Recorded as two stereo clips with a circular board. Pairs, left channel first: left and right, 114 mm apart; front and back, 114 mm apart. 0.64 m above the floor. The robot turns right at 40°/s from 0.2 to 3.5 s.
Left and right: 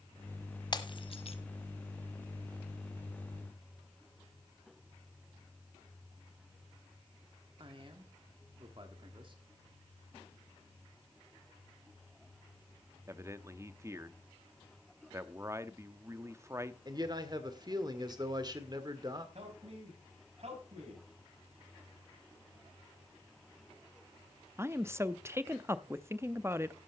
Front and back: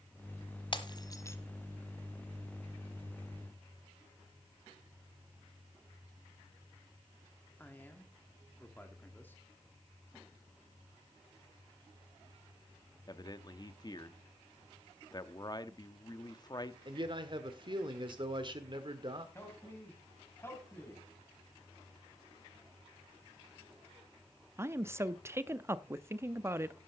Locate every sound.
0.7 s breaking glass: 40° left, 1.1 m; by 1.4 s 65° left, 1.1 m
7.6 s a man speaking: 70° right, 1.5 m
13.1 s a man speaking: 35° right, 0.8 m
16.9 s a man speaking: 140° right, 1.6 m
19.4 s a man speaking: 70° right, 4.5 m
24.6 s a woman speaking: 135° right, 0.6 m